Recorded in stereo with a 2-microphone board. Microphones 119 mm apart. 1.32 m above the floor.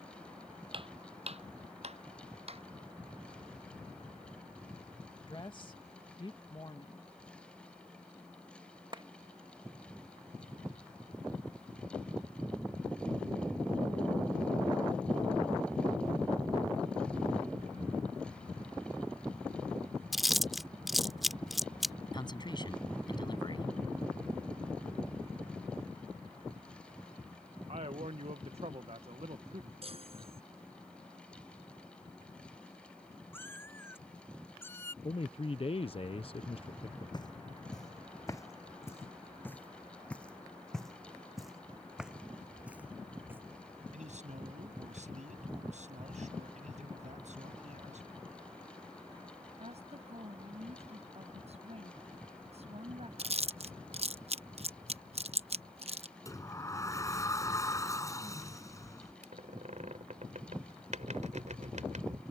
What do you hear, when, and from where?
0.7 s footsteps: 50° right (ahead or behind); by 2.6 s 55° right (ahead or behind)
5.3 s a woman speaking: 40° left (ahead or behind)
8.9 s a clap: 40° right (ahead or behind)
20.1 s chewing: centre (ahead or behind)
22.1 s a man speaking: 40° left (ahead or behind)
27.7 s a man speaking: 60° right (ahead or behind)
29.8 s a chime: 55° right (ahead or behind)
33.3 s a cat meowing: 20° left (ahead or behind)
35.0 s a man speaking: 50° left (ahead or behind)
37.1 s footsteps: 35° left (ahead or behind); by 43.4 s 15° right (ahead or behind)
43.9 s a man speaking: 75° right (ahead or behind)
49.6 s a woman speaking: 65° right (ahead or behind)
53.2 s chewing: 60° right (ahead or behind)
56.2 s a sliding door: 25° left (ahead or behind)
59.2 s a squeak: 80° right